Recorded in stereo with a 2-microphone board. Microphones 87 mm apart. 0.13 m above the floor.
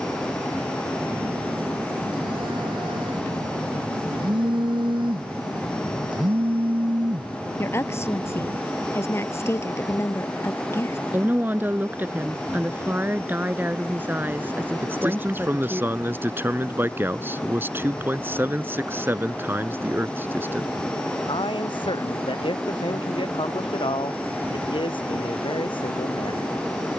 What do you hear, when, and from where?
1.0 s a phone buzzing: 75° right (ahead or behind)
7.6 s a woman speaking: 30° left (ahead or behind)
11.1 s a woman speaking: 25° right (ahead or behind)
14.8 s a man speaking: 25° right (ahead or behind)
21.3 s a man speaking: 80° left